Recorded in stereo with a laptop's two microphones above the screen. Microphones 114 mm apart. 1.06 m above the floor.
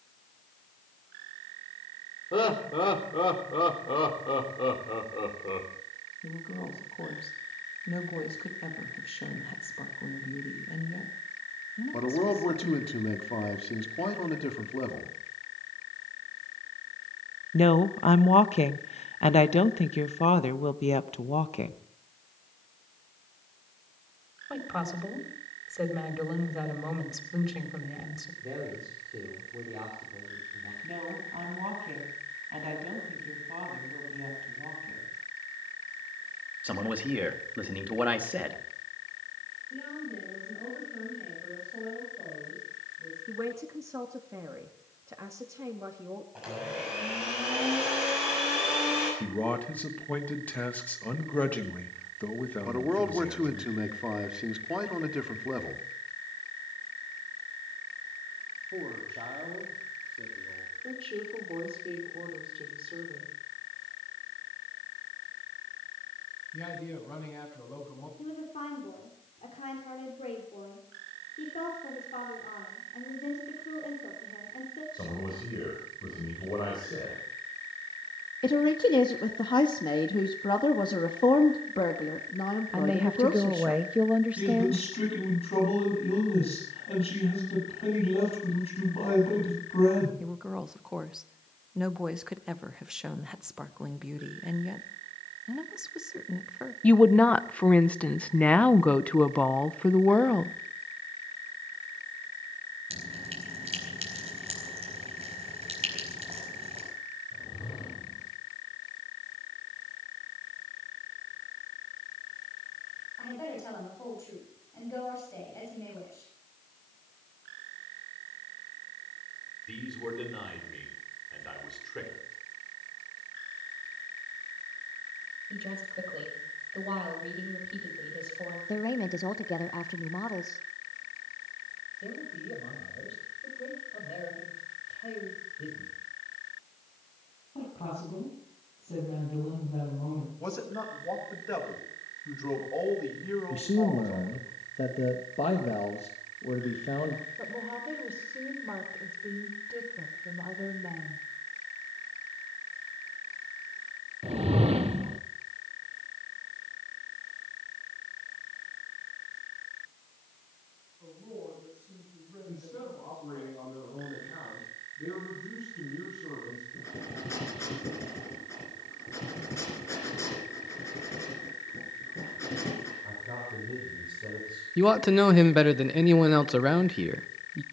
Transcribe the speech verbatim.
They were girls, of course. No boys could ever have shown that sparkling beauty, and yet... But a World War Two and two Meg five seems quite on a different level. No, I'm walking, and I don't think your father will be up to walking. Quite possible, said Magdalene without a moment's flinching from the answer. Various, too, were the obstacles which connect. No, I'm walking, and I don't think your father will be up to walking. Someone was here, listening to what I said. Beyond him was an overturned hamper of soiled clothes. He went to consult a fairy to ascertain what he ought to do. He wrought his appointed tasks ungrudgingly, though without But a World War Two and two Meg five seems quite on a different level. Poor child, said the old. A cheerful voice gave orders to the servant. The idea of running after a locomotive... He was a fine boy, a kind-hearted, brave boy. He felt for his father's honor, and resented the cruel insult to him, and still... Someone was here, listening to what I said. It originated with the housemaid whose brother was a reformed burglar, now employed I may have to go away, you'll understand? She has been stricken with trouble and illness, and she hasn't a penny left with which to buy a bite of bread. They were girls, of course. No boys could ever have shown that sparkling beauty, and yet none of us was certain at first. You would not, for instance, now go to a ball for the world. I had better tell him the whole truth, and go or stay, as he may wish. These were denied me, and I was tricked. He dressed quickly, the while reading repeatedly his form. Their raiment is altogether after new models. There will be, among others, the great American tired business. Quite possible, said Magdalene without a moment. Was it not Watt the Devil who drove all the heroes? We soon learned that the bivalves were to be found. But Mohammed was soon marked as being different from other men. Instead of operating on their own account, they are reduced to mere servants. You ought to know him better than anyone else around here.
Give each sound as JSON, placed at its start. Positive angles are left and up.
{"t": 2.3, "sound": "laughter", "side_deg": 50, "distance_m": 3.5}
{"t": 6.2, "sound": "a woman speaking", "side_deg": 55, "distance_m": 1.5}
{"t": 11.9, "sound": "a man speaking", "side_deg": 60, "distance_m": 2.5}
{"t": 17.5, "sound": "a woman speaking", "side_deg": 75, "distance_m": 0.7}
{"t": 24.5, "sound": "a woman speaking", "side_deg": 0, "distance_m": 4.5}
{"t": 28.4, "sound": "a man speaking", "side_deg": -30, "distance_m": 3.0}
{"t": 30.8, "sound": "a woman speaking", "side_deg": -75, "distance_m": 6.5}
{"t": 36.6, "sound": "a man speaking", "side_deg": -15, "distance_m": 1.3}
{"t": 39.7, "sound": "a woman speaking", "side_deg": 10, "distance_m": 6.5}
{"t": 43.3, "sound": "a man speaking", "side_deg": -25, "distance_m": 2.0}
{"t": 46.4, "sound": "a blender", "side_deg": -10, "distance_m": 7.0}
{"t": 49.2, "sound": "a man speaking", "side_deg": 15, "distance_m": 1.5}
{"t": 52.6, "sound": "a man speaking", "side_deg": -5, "distance_m": 2.0}
{"t": 58.7, "sound": "a man speaking", "side_deg": -55, "distance_m": 2.5}
{"t": 60.8, "sound": "a woman speaking", "side_deg": -55, "distance_m": 3.5}
{"t": 66.5, "sound": "a man speaking", "side_deg": 35, "distance_m": 7.0}
{"t": 68.2, "sound": "a woman speaking", "side_deg": 85, "distance_m": 3.0}
{"t": 74.9, "sound": "a man speaking", "side_deg": 40, "distance_m": 4.0}
{"t": 78.4, "sound": "a woman speaking", "side_deg": 45, "distance_m": 1.3}
{"t": 82.7, "sound": "a woman speaking", "side_deg": -10, "distance_m": 0.9}
{"t": 84.4, "sound": "a man speaking", "side_deg": 60, "distance_m": 7.5}
{"t": 90.2, "sound": "a woman speaking", "side_deg": -5, "distance_m": 0.7}
{"t": 96.8, "sound": "a woman speaking", "side_deg": 10, "distance_m": 0.5}
{"t": 102.9, "sound": "dripping", "side_deg": -65, "distance_m": 4.5}
{"t": 107.3, "sound": "a whoosh", "side_deg": 45, "distance_m": 5.0}
{"t": 113.2, "sound": "a woman speaking", "side_deg": 25, "distance_m": 7.0}
{"t": 119.7, "sound": "a man speaking", "side_deg": 5, "distance_m": 4.0}
{"t": 125.5, "sound": "a woman speaking", "side_deg": -55, "distance_m": 6.0}
{"t": 128.7, "sound": "a woman speaking", "side_deg": 30, "distance_m": 0.8}
{"t": 132.0, "sound": "a man speaking", "side_deg": 70, "distance_m": 5.5}
{"t": 137.6, "sound": "a woman speaking", "side_deg": 60, "distance_m": 7.0}
{"t": 140.4, "sound": "a man speaking", "side_deg": 30, "distance_m": 7.0}
{"t": 143.5, "sound": "a man speaking", "side_deg": 65, "distance_m": 1.3}
{"t": 147.4, "sound": "a woman speaking", "side_deg": -15, "distance_m": 3.0}
{"t": 154.2, "sound": "a whoosh", "side_deg": -65, "distance_m": 0.7}
{"t": 161.0, "sound": "a woman speaking", "side_deg": -15, "distance_m": 9.0}
{"t": 162.5, "sound": "a man speaking", "side_deg": 30, "distance_m": 10.0}
{"t": 166.7, "sound": "breathing", "side_deg": 25, "distance_m": 3.0}
{"t": 173.0, "sound": "a man speaking", "side_deg": -50, "distance_m": 7.0}
{"t": 174.8, "sound": "a man speaking", "side_deg": -5, "distance_m": 0.5}